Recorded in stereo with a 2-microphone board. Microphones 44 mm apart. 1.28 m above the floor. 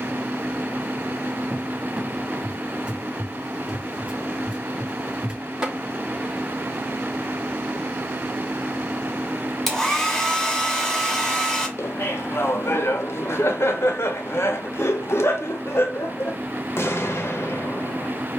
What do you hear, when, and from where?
1.5 s a cupboard door: 20° right (ahead or behind), 1.3 m
5.6 s tapping: 20° right (ahead or behind), 3 m
9.7 s a hair dryer: 5° left (ahead or behind), 1.8 m
11.8 s laughter: 70° left (ahead or behind), 1.2 m
16.8 s an explosion: 65° left (ahead or behind), 1.1 m